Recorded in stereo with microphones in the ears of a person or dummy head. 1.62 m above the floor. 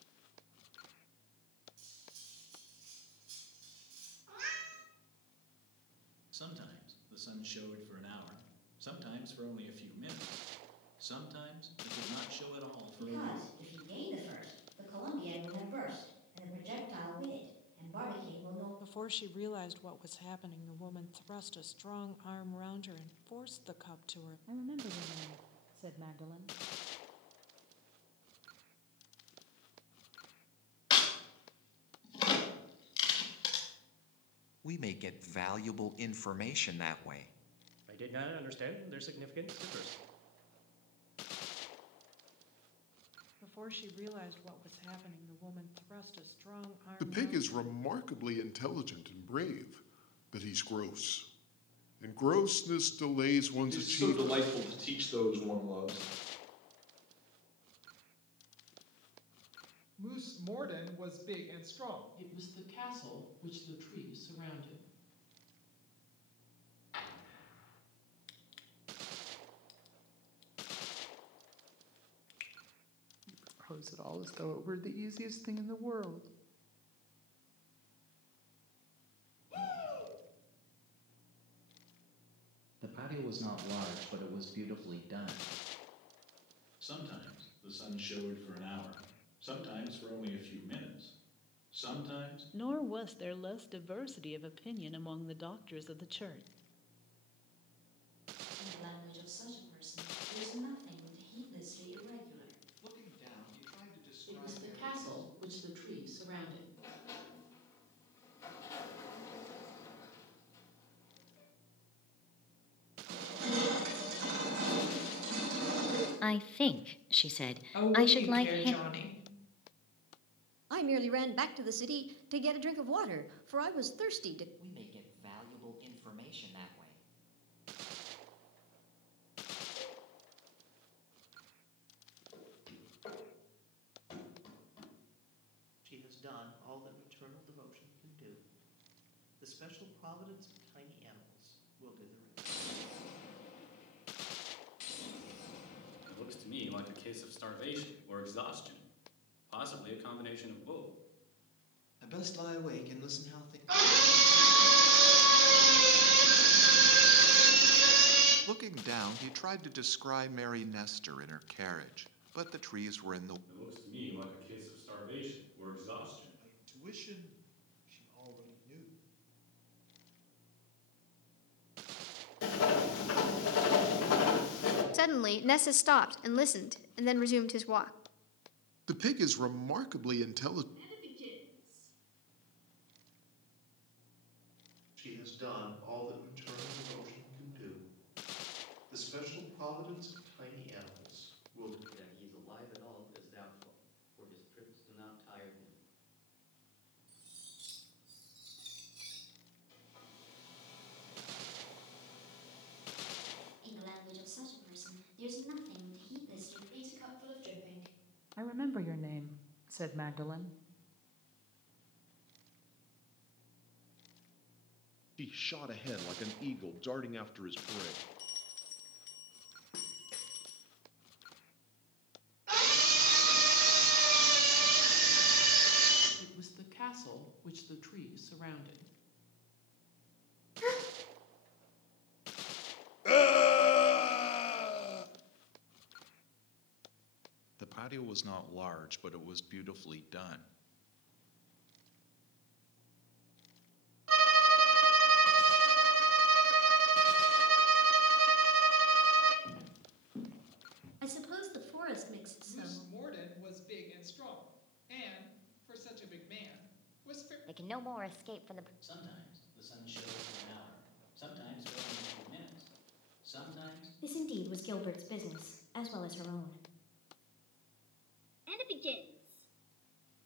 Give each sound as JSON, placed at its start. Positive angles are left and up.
{"t": 1.8, "sound": "cutlery clinking", "side_deg": -65, "distance_m": 5.5}
{"t": 4.3, "sound": "a cat meowing", "side_deg": -70, "distance_m": 8.5}
{"t": 6.3, "sound": "a man speaking", "side_deg": -80, "distance_m": 2.0}
{"t": 13.0, "sound": "a woman speaking", "side_deg": -50, "distance_m": 6.0}
{"t": 18.8, "sound": "a woman speaking", "side_deg": 30, "distance_m": 0.7}
{"t": 24.5, "sound": "a woman speaking", "side_deg": -30, "distance_m": 0.6}
{"t": 30.9, "sound": "a crack", "side_deg": 30, "distance_m": 3.0}
{"t": 34.6, "sound": "a man speaking", "side_deg": 60, "distance_m": 0.6}
{"t": 37.9, "sound": "a man speaking", "side_deg": -65, "distance_m": 1.3}
{"t": 43.4, "sound": "a woman speaking", "side_deg": -10, "distance_m": 1.1}
{"t": 47.0, "sound": "a man speaking", "side_deg": 50, "distance_m": 0.7}
{"t": 53.7, "sound": "a man speaking", "side_deg": -5, "distance_m": 5.5}
{"t": 60.0, "sound": "a woman speaking", "side_deg": -20, "distance_m": 1.8}
{"t": 62.2, "sound": "a woman speaking", "side_deg": 35, "distance_m": 9.0}
{"t": 66.9, "sound": "an explosion", "side_deg": 65, "distance_m": 2.5}
{"t": 68.3, "sound": "crushing", "side_deg": 60, "distance_m": 0.9}
{"t": 73.3, "sound": "a woman speaking", "side_deg": -15, "distance_m": 0.8}
{"t": 79.5, "sound": "a shout", "side_deg": 40, "distance_m": 8.5}
{"t": 82.8, "sound": "a man speaking", "side_deg": -55, "distance_m": 1.4}
{"t": 86.8, "sound": "a man speaking", "side_deg": -5, "distance_m": 6.0}
{"t": 92.5, "sound": "a woman speaking", "side_deg": 0, "distance_m": 0.7}
{"t": 98.6, "sound": "a woman speaking", "side_deg": -70, "distance_m": 6.5}
{"t": 102.8, "sound": "a man speaking", "side_deg": 25, "distance_m": 8.0}
{"t": 104.3, "sound": "a woman speaking", "side_deg": -65, "distance_m": 5.0}
{"t": 106.8, "sound": "a sliding door", "side_deg": 20, "distance_m": 2.0}
{"t": 113.1, "sound": "crushing", "side_deg": -70, "distance_m": 6.0}
{"t": 116.2, "sound": "a woman speaking", "side_deg": 10, "distance_m": 0.6}
{"t": 117.7, "sound": "a woman speaking", "side_deg": 60, "distance_m": 3.0}
{"t": 120.7, "sound": "a woman speaking", "side_deg": -75, "distance_m": 0.8}
{"t": 124.6, "sound": "a man speaking", "side_deg": -30, "distance_m": 2.0}
{"t": 129.8, "sound": "a cowbell", "side_deg": 70, "distance_m": 2.0}
{"t": 132.3, "sound": "knocking", "side_deg": 30, "distance_m": 6.0}
{"t": 135.8, "sound": "a man speaking", "side_deg": -40, "distance_m": 2.0}
{"t": 142.4, "sound": "an explosion", "side_deg": 50, "distance_m": 2.0}
{"t": 146.1, "sound": "a man speaking", "side_deg": 85, "distance_m": 3.0}
{"t": 152.0, "sound": "a man speaking", "side_deg": 55, "distance_m": 3.0}
{"t": 153.7, "sound": "a scream", "side_deg": -70, "distance_m": 5.0}
{"t": 158.5, "sound": "a man speaking", "side_deg": -70, "distance_m": 0.5}
{"t": 163.5, "sound": "a man speaking", "side_deg": -55, "distance_m": 5.0}
{"t": 166.4, "sound": "a man speaking", "side_deg": -45, "distance_m": 2.0}
{"t": 172.4, "sound": "writing", "side_deg": 85, "distance_m": 2.5}
{"t": 174.9, "sound": "a woman speaking", "side_deg": 60, "distance_m": 0.5}
{"t": 178.9, "sound": "a man speaking", "side_deg": -80, "distance_m": 0.5}
{"t": 180.8, "sound": "a woman speaking", "side_deg": -85, "distance_m": 3.5}
{"t": 185.0, "sound": "a man speaking", "side_deg": -70, "distance_m": 8.5}
{"t": 191.9, "sound": "a man speaking", "side_deg": 15, "distance_m": 5.5}
{"t": 197.1, "sound": "cutlery clinking", "side_deg": -25, "distance_m": 2.5}
{"t": 199.7, "sound": "a hair dryer", "side_deg": 20, "distance_m": 8.5}
{"t": 203.6, "sound": "a woman speaking", "side_deg": -75, "distance_m": 4.5}
{"t": 206.7, "sound": "a woman speaking", "side_deg": -60, "distance_m": 6.5}
{"t": 208.4, "sound": "a woman speaking", "side_deg": -10, "distance_m": 0.9}
{"t": 215.2, "sound": "a man speaking", "side_deg": 5, "distance_m": 0.6}
{"t": 218.2, "sound": "a bell", "side_deg": 60, "distance_m": 1.4}
{"t": 222.5, "sound": "a scream", "side_deg": -50, "distance_m": 4.5}
{"t": 226.2, "sound": "a woman speaking", "side_deg": 60, "distance_m": 1.7}
{"t": 230.6, "sound": "a gasp", "side_deg": 10, "distance_m": 3.0}
{"t": 233.1, "sound": "a shout", "side_deg": 35, "distance_m": 1.2}
{"t": 237.6, "sound": "a man speaking", "side_deg": 70, "distance_m": 0.7}
{"t": 244.1, "sound": "a violin", "side_deg": -75, "distance_m": 1.2}
{"t": 249.4, "sound": "footsteps", "side_deg": -10, "distance_m": 4.5}
{"t": 251.0, "sound": "a woman speaking", "side_deg": -80, "distance_m": 2.0}
{"t": 252.4, "sound": "a woman speaking", "side_deg": 55, "distance_m": 3.5}
{"t": 257.5, "sound": "a woman speaking", "side_deg": -5, "distance_m": 0.7}
{"t": 258.8, "sound": "a man speaking", "side_deg": 25, "distance_m": 8.5}
{"t": 264.0, "sound": "a woman speaking", "side_deg": 25, "distance_m": 1.7}
{"t": 268.5, "sound": "a woman speaking", "side_deg": -10, "distance_m": 0.7}